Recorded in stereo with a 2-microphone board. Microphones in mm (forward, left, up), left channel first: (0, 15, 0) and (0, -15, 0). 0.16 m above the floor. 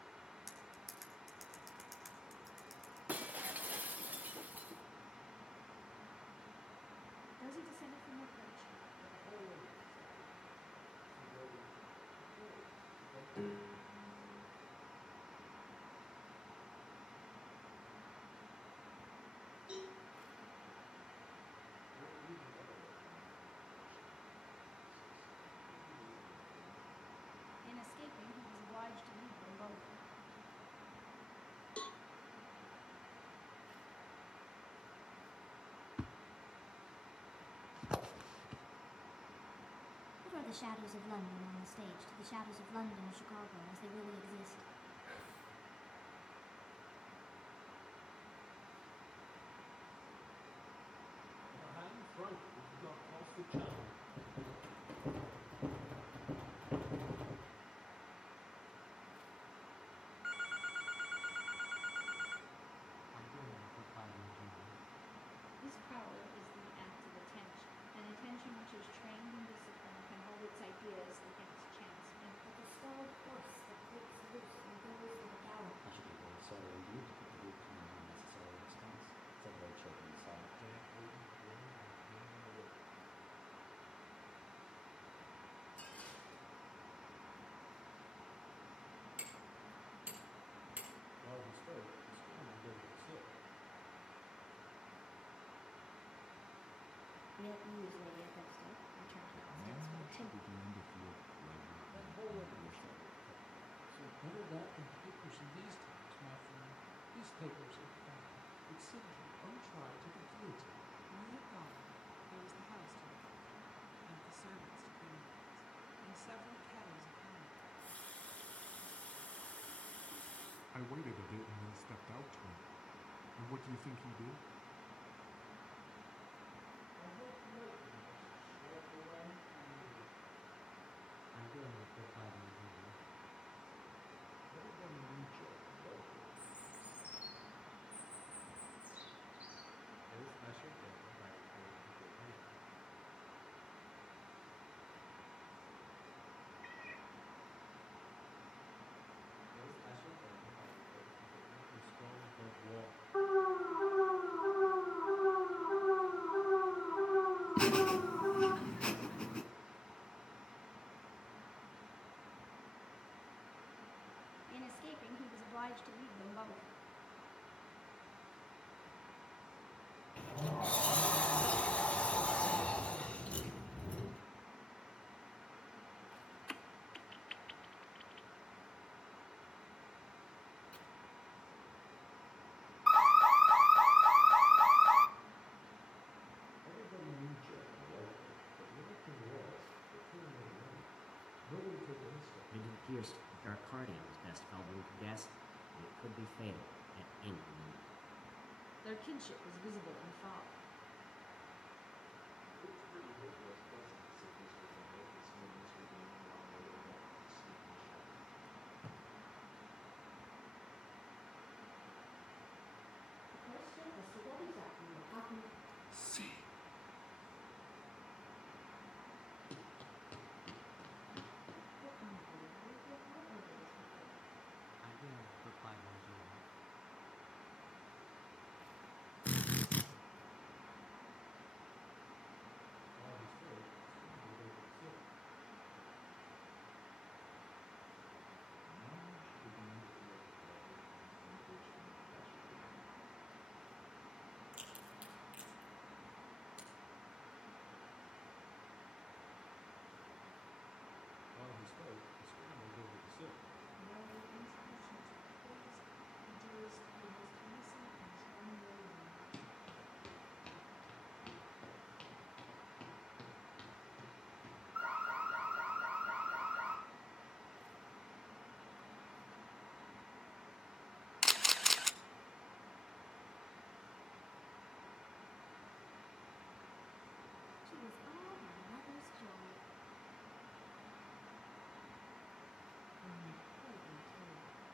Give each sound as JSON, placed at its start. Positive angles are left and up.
{"t": 0.5, "sound": "cutlery clinking", "side_deg": 0, "distance_m": 2.5}
{"t": 3.1, "sound": "breaking glass", "side_deg": -75, "distance_m": 1.5}
{"t": 7.4, "sound": "a woman speaking", "side_deg": 20, "distance_m": 1.3}
{"t": 9.0, "sound": "a man speaking", "side_deg": 20, "distance_m": 5.0}
{"t": 13.3, "sound": "a piano", "side_deg": 40, "distance_m": 4.0}
{"t": 19.7, "sound": "a cowbell", "side_deg": -45, "distance_m": 9.0}
{"t": 21.9, "sound": "a man speaking", "side_deg": -80, "distance_m": 6.5}
{"t": 27.6, "sound": "a woman speaking", "side_deg": 5, "distance_m": 1.6}
{"t": 31.8, "sound": "a cowbell", "side_deg": 45, "distance_m": 0.7}
{"t": 36.0, "sound": "a thud", "side_deg": -30, "distance_m": 0.8}
{"t": 40.2, "sound": "a woman speaking", "side_deg": -15, "distance_m": 1.3}
{"t": 45.0, "sound": "whispering", "side_deg": -40, "distance_m": 2.0}
{"t": 51.4, "sound": "a man speaking", "side_deg": -80, "distance_m": 6.5}
{"t": 53.5, "sound": "a rattle", "side_deg": -65, "distance_m": 4.0}
{"t": 60.2, "sound": "a phone ringing", "side_deg": -25, "distance_m": 0.8}
{"t": 63.1, "sound": "a man speaking", "side_deg": 25, "distance_m": 1.5}
{"t": 65.6, "sound": "a woman speaking", "side_deg": 25, "distance_m": 4.0}
{"t": 72.4, "sound": "a woman speaking", "side_deg": -75, "distance_m": 6.0}
{"t": 75.8, "sound": "a man speaking", "side_deg": -65, "distance_m": 4.0}
{"t": 80.6, "sound": "a man speaking", "side_deg": 20, "distance_m": 3.5}
{"t": 85.8, "sound": "dishes clattering", "side_deg": 65, "distance_m": 6.0}
{"t": 89.2, "sound": "hammering", "side_deg": -75, "distance_m": 6.0}
{"t": 91.2, "sound": "a man speaking", "side_deg": -75, "distance_m": 4.0}
{"t": 97.4, "sound": "a woman speaking", "side_deg": 50, "distance_m": 3.0}
{"t": 99.3, "sound": "a man speaking", "side_deg": -25, "distance_m": 1.1}
{"t": 101.9, "sound": "a man speaking", "side_deg": -65, "distance_m": 2.5}
{"t": 104.2, "sound": "a woman speaking", "side_deg": -20, "distance_m": 5.0}
{"t": 111.1, "sound": "a woman speaking", "side_deg": -5, "distance_m": 1.5}
{"t": 117.6, "sound": "a running tap", "side_deg": 55, "distance_m": 1.6}
{"t": 120.7, "sound": "a man speaking", "side_deg": -25, "distance_m": 1.2}
{"t": 127.0, "sound": "a man speaking", "side_deg": 20, "distance_m": 8.0}
{"t": 131.3, "sound": "a man speaking", "side_deg": -25, "distance_m": 2.0}
{"t": 134.5, "sound": "a man speaking", "side_deg": 40, "distance_m": 4.5}
{"t": 136.4, "sound": "a bird", "side_deg": -70, "distance_m": 4.5}
{"t": 140.1, "sound": "a man speaking", "side_deg": -50, "distance_m": 3.0}
{"t": 146.6, "sound": "a cat meowing", "side_deg": 0, "distance_m": 1.5}
{"t": 149.5, "sound": "a man speaking", "side_deg": -20, "distance_m": 8.5}
{"t": 151.7, "sound": "a man speaking", "side_deg": 70, "distance_m": 3.5}
{"t": 153.1, "sound": "an alarm", "side_deg": 40, "distance_m": 1.1}
{"t": 157.6, "sound": "laughter", "side_deg": 35, "distance_m": 1.9}
{"t": 164.5, "sound": "a woman speaking", "side_deg": 30, "distance_m": 1.7}
{"t": 170.2, "sound": "a sliding door", "side_deg": 45, "distance_m": 1.1}
{"t": 176.5, "sound": "a crack", "side_deg": 25, "distance_m": 0.5}
{"t": 180.7, "sound": "chopping", "side_deg": 45, "distance_m": 1.6}
{"t": 182.9, "sound": "an alarm", "side_deg": 5, "distance_m": 0.9}
{"t": 186.7, "sound": "a man speaking", "side_deg": 5, "distance_m": 4.0}
{"t": 192.5, "sound": "a man speaking", "side_deg": -20, "distance_m": 1.8}
{"t": 198.8, "sound": "a woman speaking", "side_deg": 35, "distance_m": 2.0}
{"t": 202.5, "sound": "a man speaking", "side_deg": -35, "distance_m": 7.5}
{"t": 208.4, "sound": "tape being pulled", "side_deg": -70, "distance_m": 1.3}
{"t": 213.3, "sound": "a woman speaking", "side_deg": 20, "distance_m": 6.0}
{"t": 215.5, "sound": "whispering", "side_deg": 30, "distance_m": 1.2}
{"t": 219.5, "sound": "running footsteps", "side_deg": 70, "distance_m": 4.0}
{"t": 221.8, "sound": "a woman speaking", "side_deg": -10, "distance_m": 8.0}
{"t": 224.8, "sound": "a man speaking", "side_deg": -35, "distance_m": 1.2}
{"t": 229.2, "sound": "a drill", "side_deg": 65, "distance_m": 0.8}
{"t": 233.0, "sound": "a man speaking", "side_deg": 40, "distance_m": 4.0}
{"t": 238.5, "sound": "a man speaking", "side_deg": 40, "distance_m": 4.5}
{"t": 244.5, "sound": "a crack", "side_deg": -55, "distance_m": 4.5}
{"t": 251.3, "sound": "a man speaking", "side_deg": -40, "distance_m": 2.0}
{"t": 253.8, "sound": "a woman speaking", "side_deg": 10, "distance_m": 8.0}
{"t": 259.3, "sound": "running footsteps", "side_deg": 35, "distance_m": 4.0}
{"t": 264.8, "sound": "an alarm", "side_deg": -65, "distance_m": 7.5}
{"t": 271.2, "sound": "a camera shutter", "side_deg": 10, "distance_m": 0.6}
{"t": 277.6, "sound": "a woman speaking", "side_deg": 20, "distance_m": 2.0}
{"t": 283.0, "sound": "a woman speaking", "side_deg": 20, "distance_m": 3.0}